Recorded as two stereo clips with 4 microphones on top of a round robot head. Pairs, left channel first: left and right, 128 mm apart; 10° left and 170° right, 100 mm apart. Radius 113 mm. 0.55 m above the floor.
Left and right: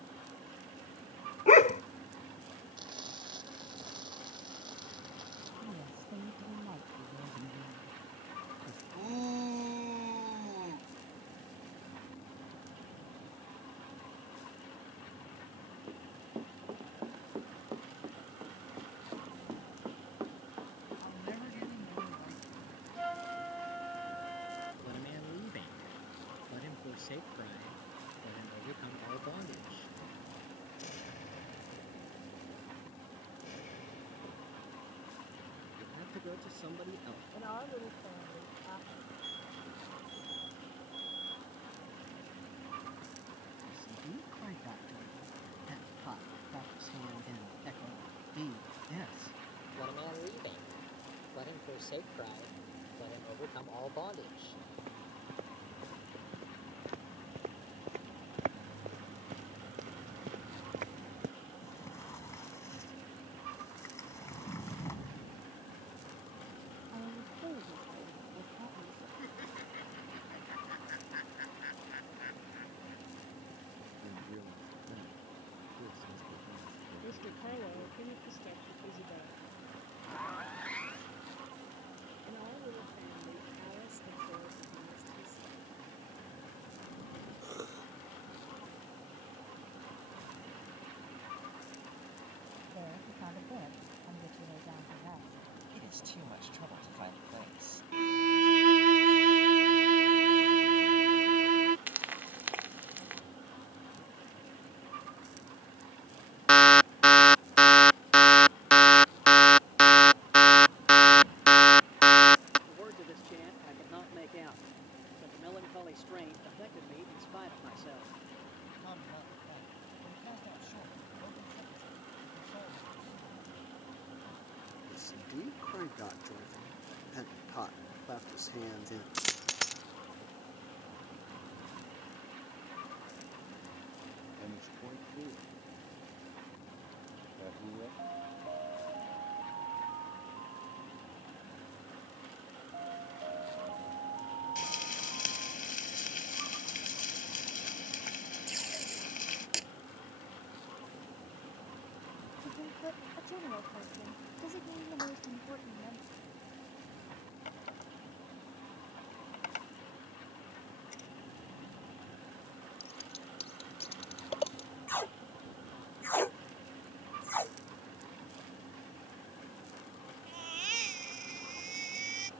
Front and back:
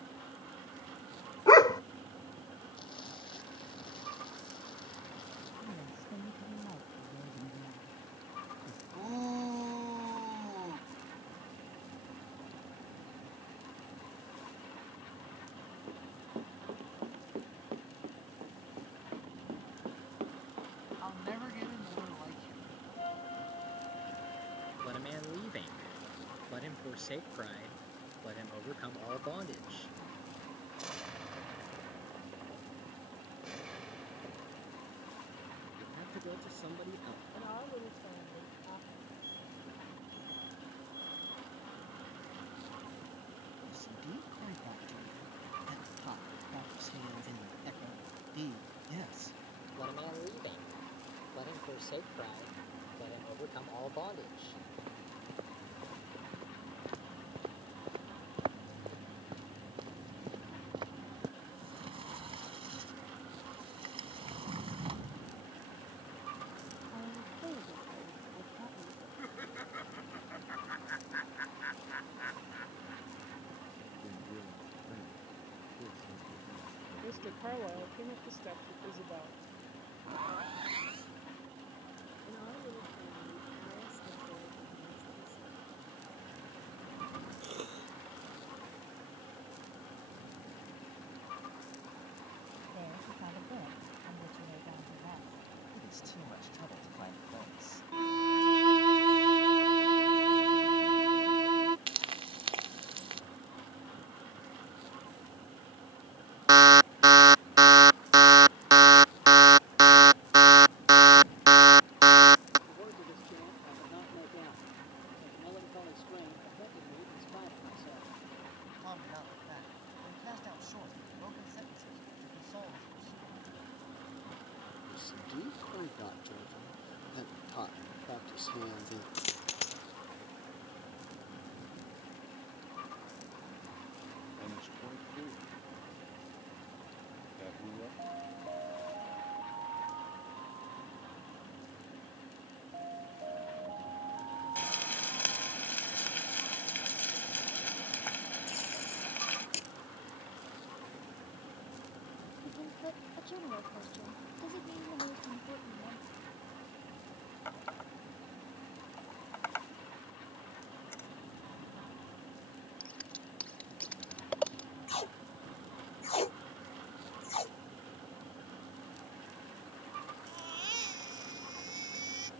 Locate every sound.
1.5 s a dog barking: 60° left
2.8 s frying: 35° right
5.6 s a woman speaking: 45° right
8.9 s a shout: 110° right
15.9 s running footsteps: 150° right; by 22.0 s 160° right
21.0 s a woman speaking: 105° left
22.9 s a flute: 5° left
24.8 s a man speaking: 95° left
30.8 s an explosion: 105° left
35.8 s a man speaking: 145° right
37.3 s a woman speaking: 30° left
38.9 s a fire alarm: 55° right
43.6 s a man speaking: 170° right
49.8 s a man speaking: 40° left
54.8 s footsteps: 135° right; by 61.3 s 115° right
61.4 s a sliding door: 165° left
66.9 s a woman speaking: 110° right
69.2 s laughter: 80° left
73.8 s a man speaking: 80° right
77.0 s a woman speaking: 125° left
80.0 s a zipper: 170° left
82.2 s a woman speaking: 60° right
87.4 s a cough: 160° right
92.7 s a woman speaking: 155° right
95.7 s a man speaking: 45° right
97.9 s a violin: 115° right
101.9 s frying: 165° right
106.5 s an alarm: 170° left
112.7 s a man speaking: 5° right
118.8 s a man speaking: 140° left
124.9 s a man speaking: 25° left
129.2 s a dropped coin: straight ahead
134.4 s a man speaking: 85° right
138.0 s an alarm: 125° right
144.6 s frying: 80° left
148.5 s tape being pulled: 5° right
152.4 s a woman speaking: 25° left
155.0 s breaking glass: 35° left
157.4 s a running tap: 75° left
162.8 s scissors: 80° left
164.9 s tape being pulled: 15° left
170.3 s a baby crying: 115° right